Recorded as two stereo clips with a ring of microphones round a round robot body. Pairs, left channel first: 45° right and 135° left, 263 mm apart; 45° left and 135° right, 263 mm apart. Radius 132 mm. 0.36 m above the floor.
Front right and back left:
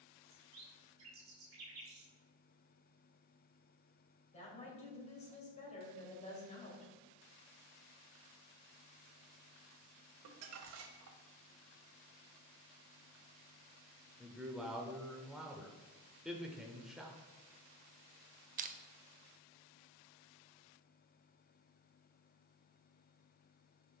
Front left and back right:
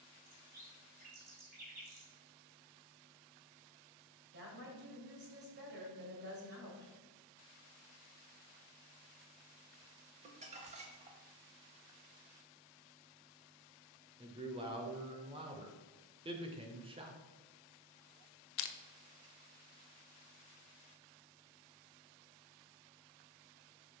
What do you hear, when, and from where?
0.3 s a bird: 170° left, 2 m
4.3 s a woman speaking: 100° right, 2 m
10.2 s crumpling: 160° left, 0.9 m
14.2 s a man speaking: 140° right, 0.8 m
18.6 s crushing: 80° left, 0.5 m